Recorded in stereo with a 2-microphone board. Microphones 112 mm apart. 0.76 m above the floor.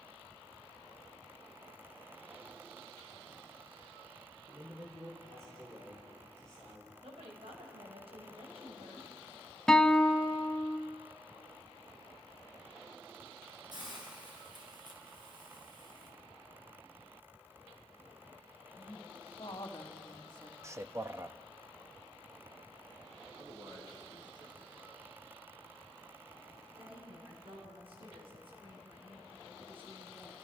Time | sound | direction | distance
4.5 | a man speaking | 30° right (ahead or behind) | 3.5 m
7.0 | a woman speaking | 60° right (ahead or behind) | 4 m
9.7 | a guitar | 5° left (ahead or behind) | 0.9 m
13.7 | a hiss | 40° right (ahead or behind) | 3.5 m
18.8 | a woman speaking | 50° left (ahead or behind) | 2 m
20.6 | a man speaking | 25° right (ahead or behind) | 0.7 m
23.4 | a man speaking | 40° right (ahead or behind) | 5.5 m
26.8 | a woman speaking | 50° right (ahead or behind) | 8 m